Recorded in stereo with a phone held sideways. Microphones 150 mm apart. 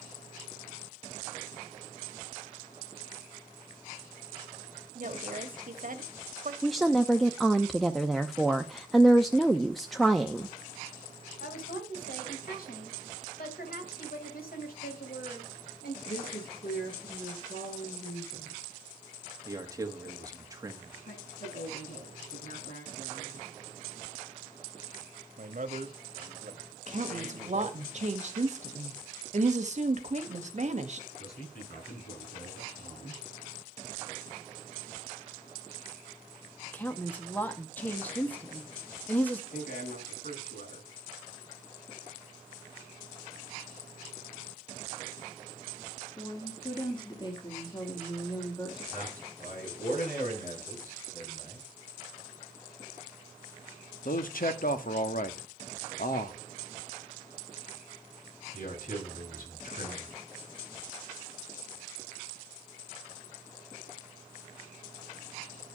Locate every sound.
5.0 s a woman speaking: 60° right (ahead or behind), 1.4 m
6.6 s a woman speaking: centre (ahead or behind), 0.7 m
11.4 s a woman speaking: 85° left, 3.5 m
16.1 s a woman speaking: 75° left (ahead or behind), 8.5 m
19.4 s a man speaking: 25° right (ahead or behind), 1.5 m
21.1 s a woman speaking: 60° left (ahead or behind), 10 m
25.4 s a man speaking: 60° right (ahead or behind), 1.3 m
26.9 s a woman speaking: 50° right (ahead or behind), 1.5 m
31.2 s a man speaking: 85° left, 7.5 m
36.7 s a woman speaking: 10° left (ahead or behind), 1.3 m
39.5 s a man speaking: 70° left (ahead or behind), 8 m
46.2 s a woman speaking: 30° left (ahead or behind), 2.5 m
48.9 s a man speaking: 65° left (ahead or behind), 9 m
54.0 s a man speaking: 70° left (ahead or behind), 1.1 m
58.5 s a man speaking: 70° left (ahead or behind), 4.5 m